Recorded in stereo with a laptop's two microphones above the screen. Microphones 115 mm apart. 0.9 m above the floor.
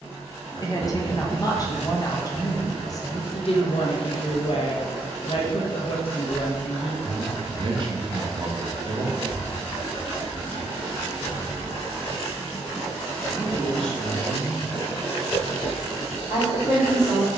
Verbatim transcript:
They had taken out much worn out communities. He he didn't want people where where he put the hope in the young community. Uh-huh. Menschen aufbauen. So. Gut. Also, ich werde mich auch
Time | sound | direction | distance
0.6 | a woman speaking | 30° left (ahead or behind) | 0.6 m
3.3 | a woman speaking | 55° left (ahead or behind) | 0.7 m
7.0 | a man speaking | 45° right (ahead or behind) | 0.5 m
13.3 | a man speaking | 5° left (ahead or behind) | 0.7 m
16.3 | a woman speaking | 70° left (ahead or behind) | 1.6 m